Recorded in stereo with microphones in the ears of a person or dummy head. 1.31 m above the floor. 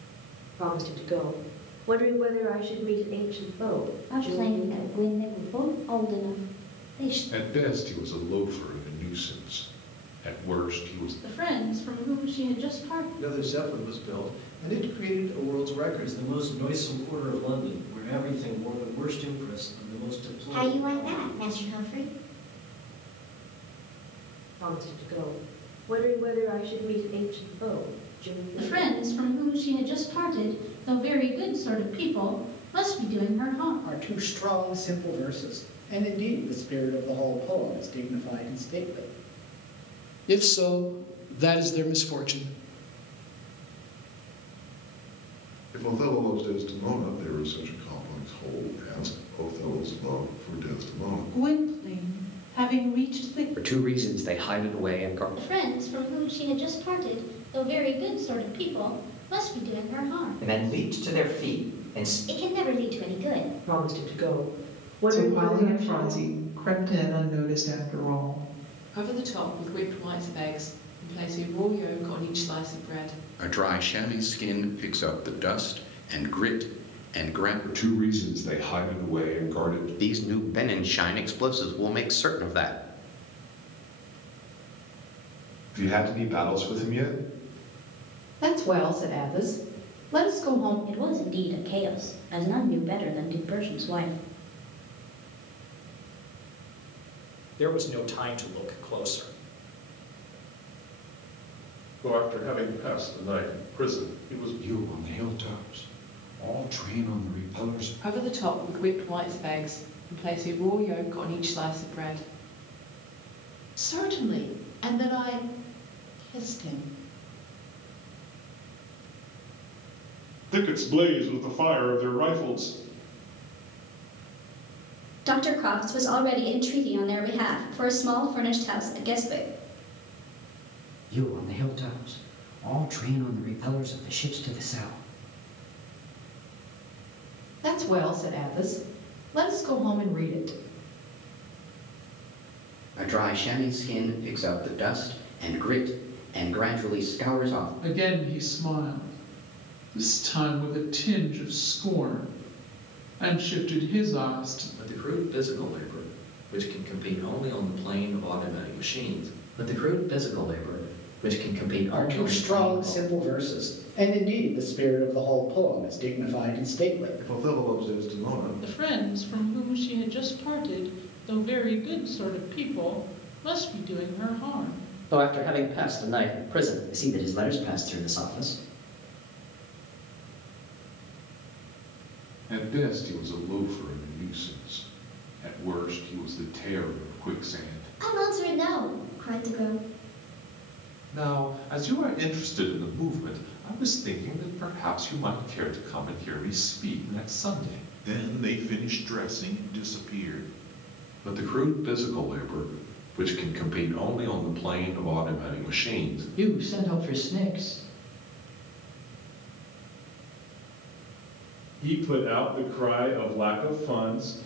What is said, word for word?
promised him to go, wondering whether I should meet an ancient foe. I was thinking that Gwen never both old enough. At best, he was a loafer and a nuisance. At worst, he was the friends from whom she had just parted. Another Zeppelin was built, and it created a world's records, the most noisome quarter of London, where everything wore the worst impress of the most deplorable. How do you like that, Master Humphrey? Promised him to go, wondering whether I should meet an ancient foe. The friends from whom she had just parted, though very good sort of people, must be doing her harm. Are two strong, simple verses, and indeed the spirit of the whole poem is dignified and stately. If so, that is their misfortune. If Othello loves Desdemona, there is such a complex whole as Othello's love for Desdemona. Gwynplaine, having reached the... For two reasons, they hide it away and guard. The friends from whom she had just parted, though very good sort of people, must be doing her harm. And then leaped to their feet and... It can never lead to any good. Promised him to go. So Polly and Phronsie crept in unnoticed after all. Cover the top with whipped whites of eggs and place a raw yolk on each slice of bread. A dry chamois skin picks up the dust and grit and grab. For two reasons, they hide it away and guard it. These new Benenshine explosives will make certain of that. Have you had any battles with him yet? That's well, said Athos. Let us go home. It was indeed a chaos, as none knew better than did Bertram's wife. There was no time to look closer. For after having passed the night in prison, he was... You on the hilltops, all train on the repellers. Cover the top with whipped whites of eggs and place a raw yolk on each slice of bread. Certainly, and then I kissed him. Thickets blaze with the fire of their rifles. Doctor Crofts was already entreating on their behalf for a small furnished house at Guestwick. You on the hilltops, all train on the repellers of the ships to the south. That's well, said Athos. Let us go home and read it. A dry chamois skin picks out the dust and grit and gradually scours off. Again he smiled, this time with a tinge of scorn, and shifted his eyes to... But the crude physical labor, which can compete only on the plane of automatic machines. But the crude physical labor, which can compete only on the strong, simple verses, and indeed the spirit of the whole poem is dignified and stately. If Othello loves Desdemona... The friends from whom she had just parted, though very good sort of people, must be doing her harm. Though after having passed the night in prison, I see that his letters passed through this office. At best, he was a loafer and a nuisance. At worst, he was the terror of quicksand. I'll answer it now, cried the girl. Now, as you are interested in the movement, I was thinking that perhaps you might care to come and hear me speak next Sunday. Then they finished dressing and disappeared. But the crude physical labor, which can compete only on the plane of automatic machines. You sent out for snakes. He put out the cry of lack of funds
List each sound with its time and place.
0.6 s a woman speaking: 20° right (ahead or behind), 1.1 m; by 4.9 s 25° right (ahead or behind), 1.6 m
4.1 s a woman speaking: 10° left (ahead or behind), 1.0 m
7.3 s a man speaking: 60° left (ahead or behind), 0.6 m
11.2 s a woman speaking: 5° left (ahead or behind), 0.7 m
13.2 s a man speaking: 20° left (ahead or behind), 1.0 m
15.9 s a man speaking: 50° right (ahead or behind), 1.2 m
20.5 s a woman speaking: 35° right (ahead or behind), 1.3 m
24.6 s a woman speaking: 80° right, 0.6 m
28.6 s a woman speaking: 70° right (ahead or behind), 1.1 m
33.8 s a man speaking: 60° left (ahead or behind), 1.8 m
40.3 s a man speaking: 65° left (ahead or behind), 0.5 m
45.7 s a man speaking: 65° left (ahead or behind), 0.8 m
51.3 s a woman speaking: 50° left (ahead or behind), 1.5 m
53.6 s a man speaking: 10° right (ahead or behind), 0.6 m
55.4 s a woman speaking: 45° right (ahead or behind), 1.2 m
60.4 s a man speaking: 15° right (ahead or behind), 1.2 m
62.3 s a woman speaking: 45° right (ahead or behind), 1.2 m
63.7 s a woman speaking: 55° right (ahead or behind), 0.7 m
65.1 s a woman speaking: 55° right (ahead or behind), 1.3 m
68.9 s a woman speaking: 20° left (ahead or behind), 0.9 m
73.4 s a man speaking: 40° left (ahead or behind), 0.5 m
77.7 s a man speaking: 35° left (ahead or behind), 1.7 m
80.0 s a man speaking: 60° left (ahead or behind), 0.5 m
85.7 s a man speaking: 10° right (ahead or behind), 1.2 m
88.4 s a woman speaking: 25° right (ahead or behind), 1.4 m
90.9 s a woman speaking: 40° right (ahead or behind), 0.7 m
97.6 s a man speaking: 75° left (ahead or behind), 0.7 m
102.0 s a man speaking: 10° left (ahead or behind), 1.4 m
104.6 s a man speaking: 40° right (ahead or behind), 1.1 m
108.0 s a woman speaking: 5° right (ahead or behind), 1.0 m
113.8 s a woman speaking: 30° left (ahead or behind), 1.0 m
120.5 s a man speaking: 40° right (ahead or behind), 0.9 m
125.3 s a woman speaking: 30° right (ahead or behind), 0.9 m
131.1 s a man speaking: 80° right, 1.8 m
137.6 s a woman speaking: 85° right, 1.7 m
143.0 s a man speaking: 25° right (ahead or behind), 0.6 m
147.8 s a woman speaking: 25° right (ahead or behind), 1.6 m
154.8 s a man speaking: 40° left (ahead or behind), 1.4 m
159.6 s a man speaking: 75° right (ahead or behind), 1.1 m
161.9 s a man speaking: 25° left (ahead or behind), 0.7 m
167.2 s a man speaking: 75° right (ahead or behind), 0.5 m
168.6 s a woman speaking: 30° left (ahead or behind), 0.8 m
175.1 s a man speaking: 30° right (ahead or behind), 0.7 m
176.9 s a man speaking: 45° left (ahead or behind), 1.7 m
182.5 s a man speaking: 10° right (ahead or behind), 1.5 m
188.0 s a woman speaking: 70° right (ahead or behind), 1.5 m
191.1 s a man speaking: 80° right, 1.1 m
198.1 s a man speaking: 70° right (ahead or behind), 0.5 m
201.2 s a man speaking: 5° right (ahead or behind), 1.1 m
206.4 s a man speaking: 5° right (ahead or behind), 1.2 m
211.8 s a man speaking: 50° right (ahead or behind), 1.4 m